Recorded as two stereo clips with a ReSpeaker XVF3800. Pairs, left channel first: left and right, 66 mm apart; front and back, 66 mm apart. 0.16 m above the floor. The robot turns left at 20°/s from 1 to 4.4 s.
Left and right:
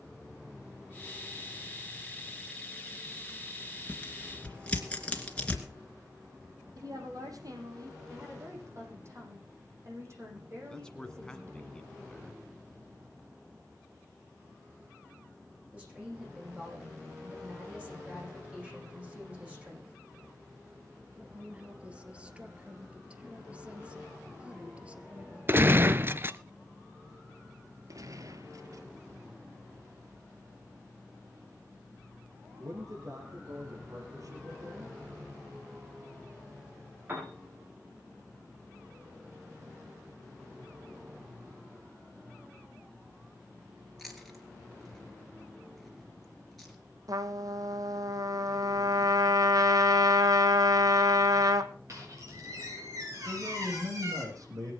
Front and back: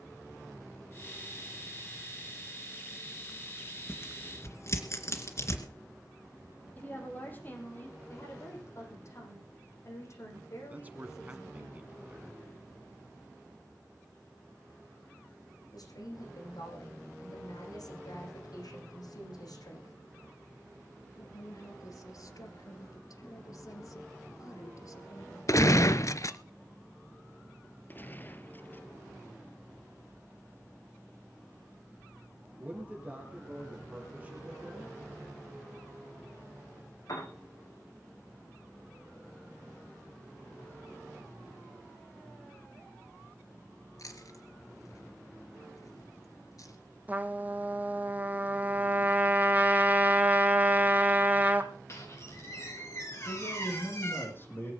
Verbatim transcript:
If you have a large family, they had a very pleasant time and returned barely That's worth six half making it clear. The strain had been galling, and the madness of gratification consumed his strength. The unknown helplessness struck her with a terrible sense of utter disappointment. Wouldn't the doctor go into partnership with her?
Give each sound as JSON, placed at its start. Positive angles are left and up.
{"t": 3.9, "sound": "tearing paper", "azimuth_deg": 30, "distance_m": 2.5}
{"t": 6.8, "sound": "a woman speaking", "azimuth_deg": -65, "distance_m": 5.0}
{"t": 8.1, "sound": "a woman speaking", "azimuth_deg": -45, "distance_m": 9.5}
{"t": 10.7, "sound": "a man speaking", "azimuth_deg": 155, "distance_m": 1.4}
{"t": 15.7, "sound": "a woman speaking", "azimuth_deg": -20, "distance_m": 9.5}
{"t": 21.2, "sound": "a woman speaking", "azimuth_deg": -20, "distance_m": 2.5}
{"t": 25.5, "sound": "a gunshot", "azimuth_deg": -35, "distance_m": 0.6}
{"t": 27.9, "sound": "a gunshot", "azimuth_deg": -60, "distance_m": 1.4}
{"t": 32.6, "sound": "a man speaking", "azimuth_deg": -115, "distance_m": 3.5}
{"t": 37.1, "sound": "a piano", "azimuth_deg": -30, "distance_m": 6.5}
{"t": 44.0, "sound": "chewing", "azimuth_deg": 0, "distance_m": 3.5}
{"t": 47.1, "sound": "a trumpet", "azimuth_deg": -115, "distance_m": 1.2}
{"t": 51.9, "sound": "a squeak", "azimuth_deg": -50, "distance_m": 7.5}
{"t": 53.2, "sound": "a man speaking", "azimuth_deg": -60, "distance_m": 8.0}